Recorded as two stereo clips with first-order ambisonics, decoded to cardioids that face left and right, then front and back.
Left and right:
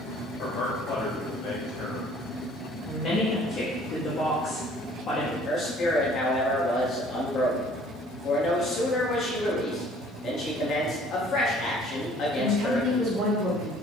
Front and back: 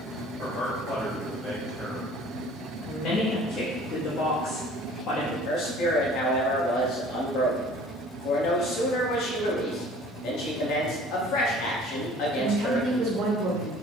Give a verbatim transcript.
For her, clutter was making her. Many a kick did the box, but her spirit, however, was unbroken. For no sooner was she released than she commenced a fresh action against her. Everything was one broken.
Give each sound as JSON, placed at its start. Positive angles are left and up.
{"t": 0.4, "sound": "a man speaking", "azimuth_deg": 55, "distance_m": 2.0}
{"t": 2.9, "sound": "a woman speaking", "azimuth_deg": 35, "distance_m": 0.9}
{"t": 5.5, "sound": "a man speaking", "azimuth_deg": 30, "distance_m": 1.1}
{"t": 12.4, "sound": "a woman speaking", "azimuth_deg": -130, "distance_m": 1.4}